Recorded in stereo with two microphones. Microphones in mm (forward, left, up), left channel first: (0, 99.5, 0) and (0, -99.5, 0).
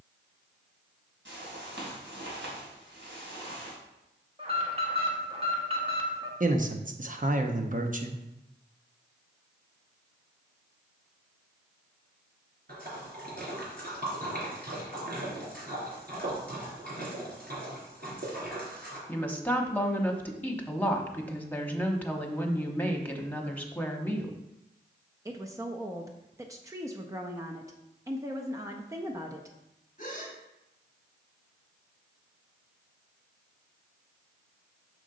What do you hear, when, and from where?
1.2 s a whoosh: 80° right, 3 m
4.4 s an alarm: 30° right (ahead or behind), 1.2 m
6.4 s a man speaking: 45° right (ahead or behind), 0.8 m
12.7 s a splash: 55° right (ahead or behind), 3 m
19.1 s a woman speaking: 10° left (ahead or behind), 1.0 m
25.2 s a woman speaking: 15° right (ahead or behind), 0.6 m
30.0 s a gasp: 40° left (ahead or behind), 1.3 m